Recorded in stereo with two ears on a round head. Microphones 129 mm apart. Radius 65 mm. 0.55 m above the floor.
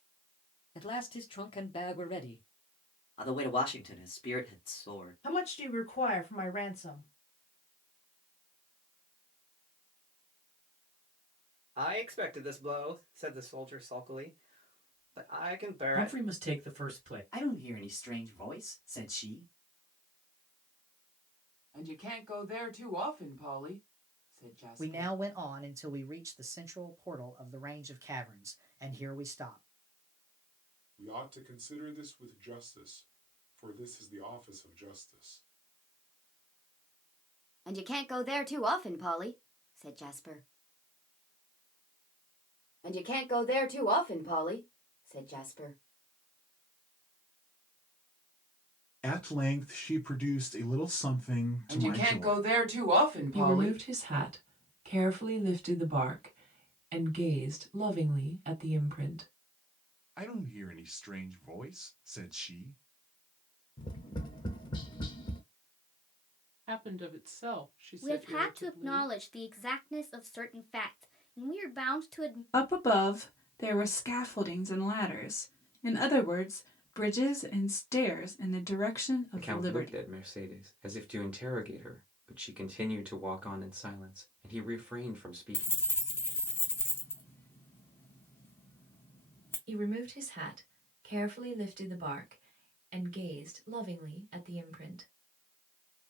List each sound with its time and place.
0.8 s a man speaking: 35° left (ahead or behind), 0.7 m
3.2 s a man speaking: 35° left (ahead or behind), 1.0 m
5.2 s a woman speaking: 45° left (ahead or behind), 1.1 m
11.8 s a man speaking: 40° right (ahead or behind), 1.3 m
15.9 s a man speaking: 50° right (ahead or behind), 1.9 m
17.3 s a man speaking: 20° left (ahead or behind), 1.4 m
21.7 s a woman speaking: 10° right (ahead or behind), 1.8 m
24.8 s a man speaking: 20° right (ahead or behind), 0.6 m
31.0 s a man speaking: 35° right (ahead or behind), 1.7 m
37.7 s a woman speaking: centre (ahead or behind), 0.6 m
42.8 s a woman speaking: 35° left (ahead or behind), 1.4 m
49.0 s a man speaking: 10° left (ahead or behind), 0.8 m
51.7 s a woman speaking: 35° right (ahead or behind), 1.8 m
53.3 s a woman speaking: 50° right (ahead or behind), 1.9 m
60.2 s a man speaking: 5° right (ahead or behind), 0.7 m
63.8 s tapping: 35° left (ahead or behind), 0.6 m
66.7 s a woman speaking: 45° right (ahead or behind), 0.9 m
68.0 s a woman speaking: centre (ahead or behind), 0.6 m
72.5 s a woman speaking: 20° left (ahead or behind), 0.8 m
79.4 s a man speaking: 10° right (ahead or behind), 1.0 m
85.5 s keys jangling: 15° left (ahead or behind), 0.7 m
89.7 s a woman speaking: 65° right (ahead or behind), 1.7 m